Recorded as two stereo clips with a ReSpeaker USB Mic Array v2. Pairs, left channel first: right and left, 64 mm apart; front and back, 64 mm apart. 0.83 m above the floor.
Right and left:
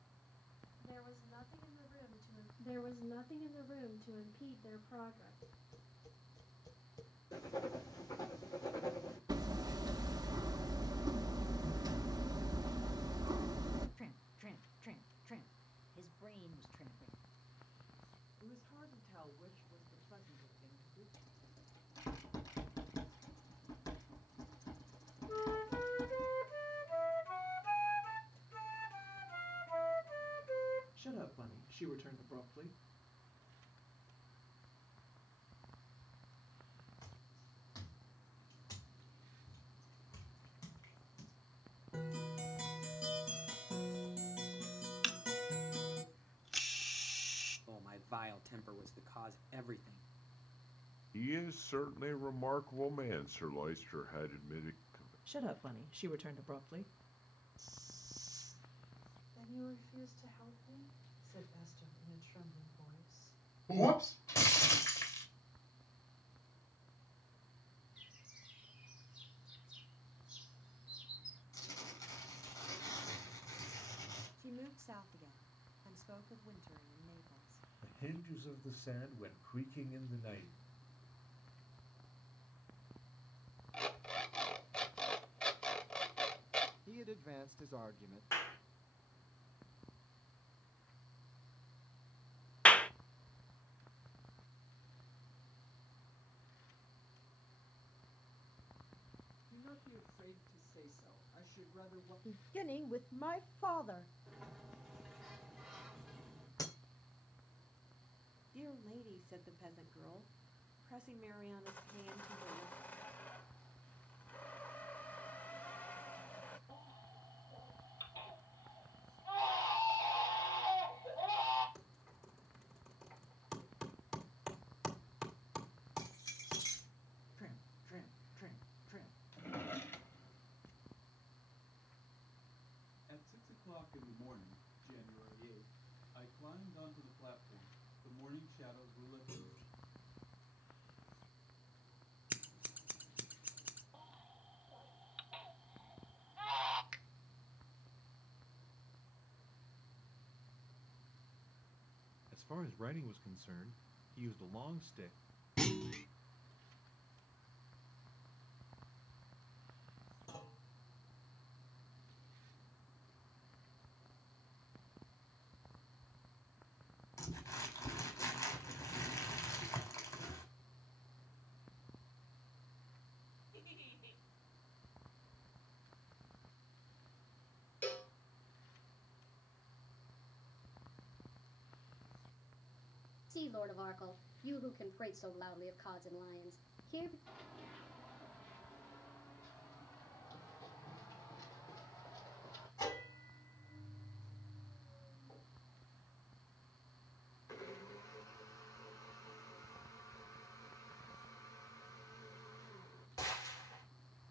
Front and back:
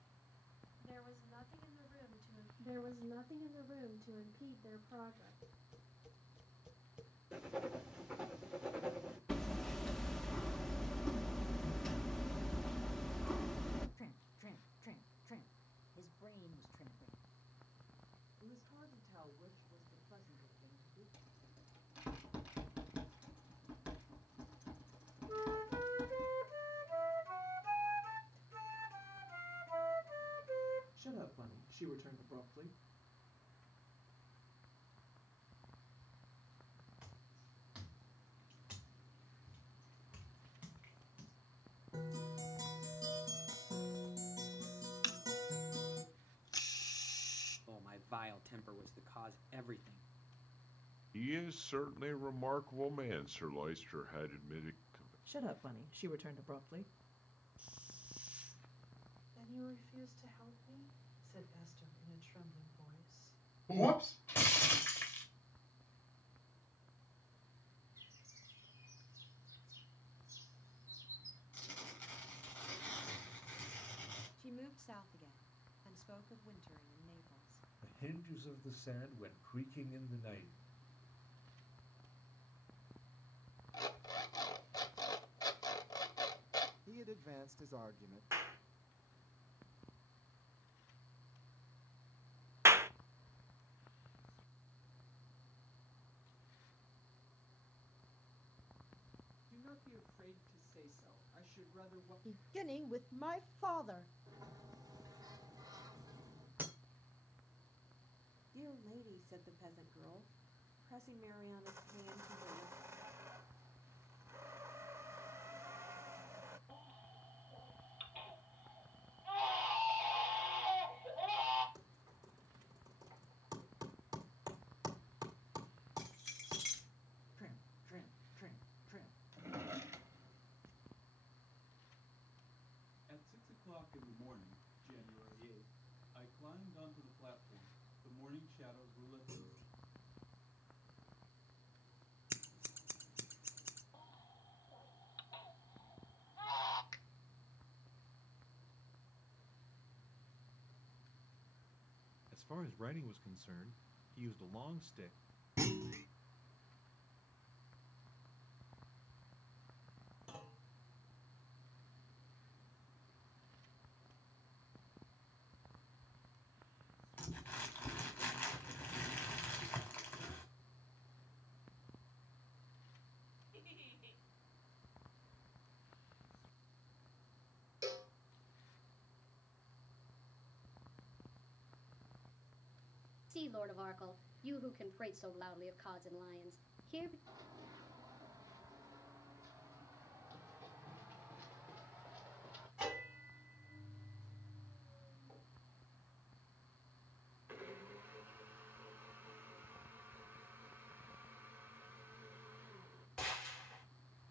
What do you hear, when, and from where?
0.8 s a woman speaking: 100° right, 6 m
2.6 s a woman speaking: 135° right, 1.9 m
5.4 s tapping: 105° right, 1.2 m
7.3 s writing: 105° right, 1.9 m
9.3 s hammering: 80° left, 0.8 m
14.0 s a man speaking: 15° right, 1.0 m
18.4 s a woman speaking: 165° right, 2.5 m
21.1 s a rattle: 110° right, 6 m
25.3 s a flute: 140° right, 1.5 m
31.0 s a woman speaking: 160° right, 1.7 m
37.0 s footsteps: 105° right, 5.5 m; by 41.3 s 115° right, 3.5 m
41.9 s a guitar: 165° left, 2.5 m
45.0 s a camera shutter: 5° right, 1.0 m
47.7 s a man speaking: 125° left, 1.0 m
51.1 s a man speaking: 105° right, 0.7 m
55.3 s a woman speaking: 150° left, 0.8 m
57.6 s a hiss: 110° left, 0.6 m
59.4 s a woman speaking: 80° right, 5.5 m
63.7 s breaking glass: 60° right, 2.5 m
68.0 s a bird: 160° left, 1.4 m
71.5 s tearing paper: 70° right, 4 m
74.4 s a woman speaking: 70° left, 1.1 m
77.8 s a man speaking: 45° right, 1.9 m
83.7 s an alarm clock: 15° right, 1.2 m
86.9 s a man speaking: 155° left, 0.6 m
88.3 s a clap: 140° right, 2.5 m
92.7 s a clap: 155° right, 0.6 m
99.5 s a woman speaking: 100° right, 5.5 m
102.2 s a woman speaking: 85° right, 0.7 m
104.3 s a sliding door: straight behind, 2.5 m
106.6 s breaking glass: 120° right, 1.8 m
108.5 s a woman speaking: 160° left, 1.6 m
111.7 s sawing: 150° right, 0.7 m
116.7 s a baby crying: 95° right, 5.5 m
121.8 s typing on a keyboard: straight behind, 3 m
126.0 s keys jangling: 90° right, 5.5 m
127.4 s a man speaking: 60° right, 1.8 m
129.3 s a drawer: 140° right, 1.0 m
133.1 s a man speaking: 105° right, 4 m
139.3 s a clunk: 145° right, 0.9 m
142.3 s scissors: 140° left, 0.6 m
143.9 s a baby crying: 10° left, 0.6 m
146.9 s a finger snap: 15° left, 0.8 m
152.3 s a man speaking: 130° left, 0.6 m
155.6 s a clunk: 170° right, 0.6 m
160.3 s a clunk: 105° right, 1.5 m
167.2 s crumpling: 65° right, 3 m
173.5 s a giggle: 115° right, 2 m
177.8 s a cowbell: 155° right, 1.4 m
183.3 s a woman speaking: 100° right, 1.5 m
187.3 s running footsteps: 175° right, 2.5 m; by 192.7 s 110° right, 5 m
192.8 s a bell: 105° right, 6 m
197.5 s a blender: 125° right, 1.2 m
203.2 s a gunshot: 80° right, 4 m